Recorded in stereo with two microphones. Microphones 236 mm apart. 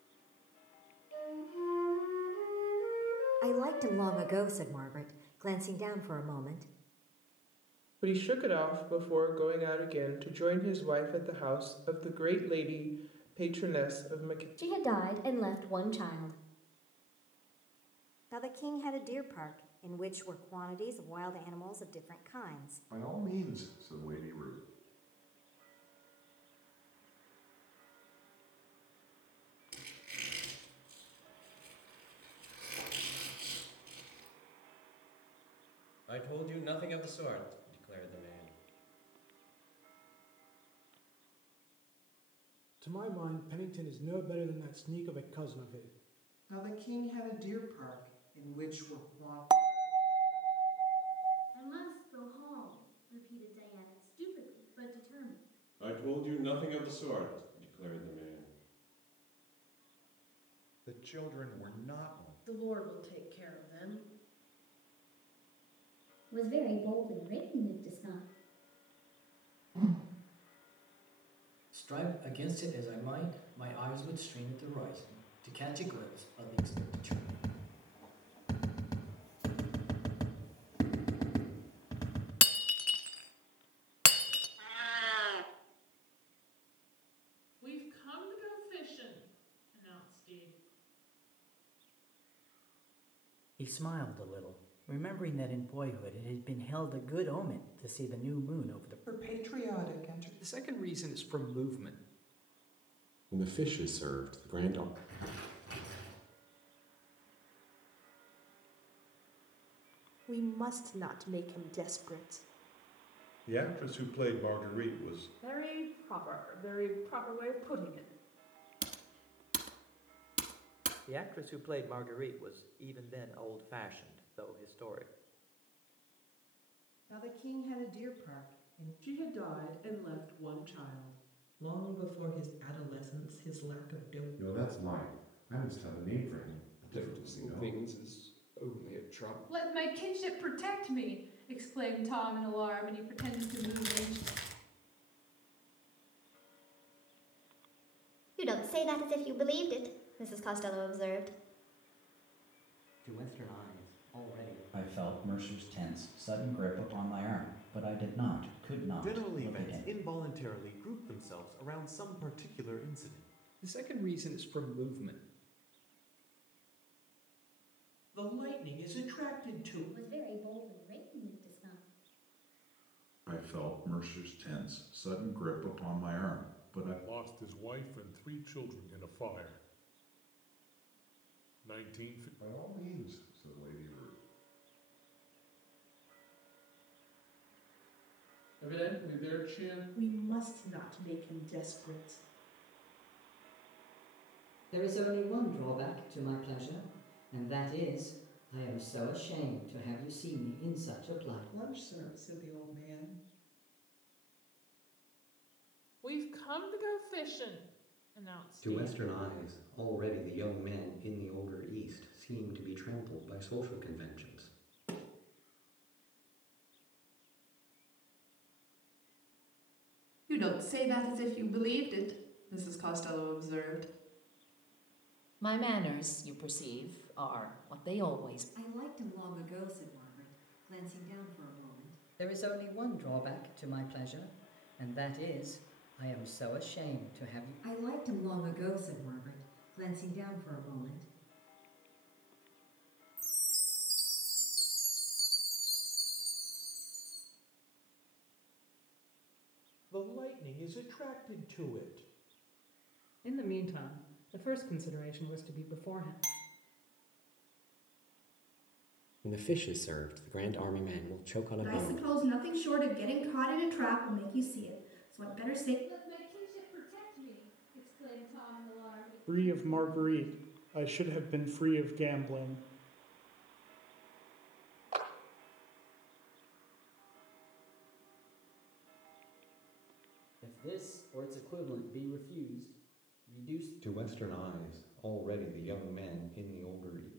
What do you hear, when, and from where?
1.1 s a flute: 75° left (ahead or behind), 6.5 m
3.4 s a woman speaking: 10° right (ahead or behind), 0.9 m
8.0 s a woman speaking: 25° right (ahead or behind), 1.2 m
14.6 s a woman speaking: 15° left (ahead or behind), 1.8 m
18.3 s a woman speaking: 10° left (ahead or behind), 0.8 m
22.9 s a man speaking: 10° right (ahead or behind), 4 m
29.7 s a squeak: 40° right (ahead or behind), 3.5 m
36.1 s a man speaking: 50° left (ahead or behind), 1.8 m
42.8 s a man speaking: 20° right (ahead or behind), 0.9 m
46.5 s a woman speaking: 70° left (ahead or behind), 4 m
49.5 s a bell: 20° right (ahead or behind), 1.0 m
51.5 s a woman speaking: 65° left (ahead or behind), 4.5 m
55.8 s a man speaking: 25° left (ahead or behind), 6 m
60.9 s a man speaking: 50° left (ahead or behind), 1.5 m
62.5 s a woman speaking: 55° left (ahead or behind), 2 m
66.3 s a woman speaking: 45° left (ahead or behind), 6.5 m
69.8 s a whoosh: 20° right (ahead or behind), 0.7 m
71.7 s a man speaking: 35° right (ahead or behind), 3.5 m
76.6 s tapping: 15° left (ahead or behind), 1.4 m
82.4 s breaking glass: 85° left, 0.5 m
84.6 s a cat meowing: 70° right (ahead or behind), 0.8 m
87.6 s a woman speaking: 75° left (ahead or behind), 4.5 m
93.6 s a man speaking: 5° left (ahead or behind), 1.2 m
99.1 s a woman speaking: 10° left (ahead or behind), 2 m
100.4 s a man speaking: centre (ahead or behind), 1.3 m
103.3 s a man speaking: 20° right (ahead or behind), 1.3 m
105.0 s crumpling: 75° left (ahead or behind), 6.5 m
110.3 s a woman speaking: 15° right (ahead or behind), 0.8 m
113.5 s a man speaking: 40° left (ahead or behind), 1.5 m
115.4 s a woman speaking: 20° left (ahead or behind), 1.8 m
118.8 s typing on a keyboard: 35° right (ahead or behind), 1.0 m
121.1 s a man speaking: 10° right (ahead or behind), 1.0 m
127.1 s a woman speaking: 55° left (ahead or behind), 2 m
129.0 s a woman speaking: 75° left (ahead or behind), 3.5 m
131.6 s a woman speaking: 60° left (ahead or behind), 3 m
134.4 s a man speaking: 55° left (ahead or behind), 4 m
136.9 s a man speaking: 30° left (ahead or behind), 1.2 m
139.5 s a woman speaking: 5° left (ahead or behind), 3.5 m
143.2 s tearing paper: 60° left (ahead or behind), 1.2 m
148.4 s a woman speaking: 5° left (ahead or behind), 1.7 m
153.0 s a man speaking: 10° left (ahead or behind), 2.5 m
154.7 s a man speaking: 25° right (ahead or behind), 1.6 m
159.0 s a man speaking: 10° left (ahead or behind), 1.1 m
163.6 s a man speaking: 40° right (ahead or behind), 1.0 m
168.1 s a man speaking: 70° left (ahead or behind), 3.5 m
169.9 s a woman speaking: 50° right (ahead or behind), 3 m
173.3 s a man speaking: 5° right (ahead or behind), 3.5 m
177.1 s a man speaking: 15° left (ahead or behind), 1.1 m
182.4 s a man speaking: 60° left (ahead or behind), 1.7 m
188.6 s a woman speaking: 60° left (ahead or behind), 6.5 m
189.9 s a woman speaking: 55° left (ahead or behind), 5.5 m
194.7 s a man speaking: 25° left (ahead or behind), 4 m
201.5 s a woman speaking: 45° left (ahead or behind), 6 m
206.0 s a woman speaking: 15° left (ahead or behind), 1.1 m
208.6 s a man speaking: 75° left (ahead or behind), 3.5 m
214.9 s a thud: 10° left (ahead or behind), 2.5 m
220.3 s a woman speaking: 45° right (ahead or behind), 2.5 m
225.4 s a woman speaking: 20° left (ahead or behind), 1.3 m
228.6 s a woman speaking: 35° right (ahead or behind), 3.5 m
232.2 s a man speaking: 55° left (ahead or behind), 1.4 m
237.6 s a woman speaking: 80° left, 5.5 m
243.2 s a chime: 40° left (ahead or behind), 4 m
249.9 s a man speaking: 20° left (ahead or behind), 1.1 m
253.2 s a woman speaking: 35° left (ahead or behind), 1.1 m
256.2 s a clink: 15° right (ahead or behind), 1.8 m
259.2 s a man speaking: 35° left (ahead or behind), 0.9 m
261.6 s a woman speaking: 80° left, 5 m
265.8 s a woman speaking: 15° left (ahead or behind), 5 m
269.3 s a man speaking: 30° right (ahead or behind), 0.8 m
274.9 s a clap: 30° right (ahead or behind), 1.5 m
280.4 s a man speaking: 10° left (ahead or behind), 1.5 m
283.8 s a man speaking: 25° left (ahead or behind), 1.5 m